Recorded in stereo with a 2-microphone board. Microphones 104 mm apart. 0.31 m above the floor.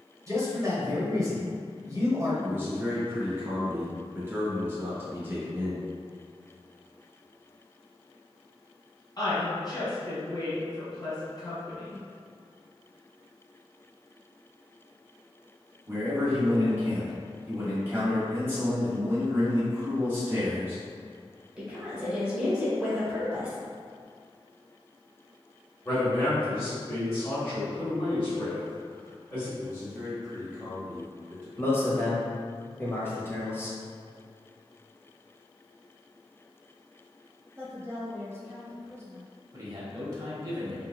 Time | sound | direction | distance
0.3 | a man speaking | 30° right (ahead or behind) | 1.1 m
2.4 | a man speaking | 20° right (ahead or behind) | 1.2 m
9.2 | a woman speaking | 40° left (ahead or behind) | 2.0 m
15.9 | a man speaking | 20° right (ahead or behind) | 1.6 m
21.6 | a woman speaking | 5° right (ahead or behind) | 1.1 m
25.9 | a man speaking | 20° left (ahead or behind) | 1.6 m
29.6 | a man speaking | 20° right (ahead or behind) | 1.5 m
31.6 | a man speaking | 25° left (ahead or behind) | 1.2 m
37.5 | a woman speaking | 25° right (ahead or behind) | 1.1 m
39.5 | a man speaking | 40° right (ahead or behind) | 1.1 m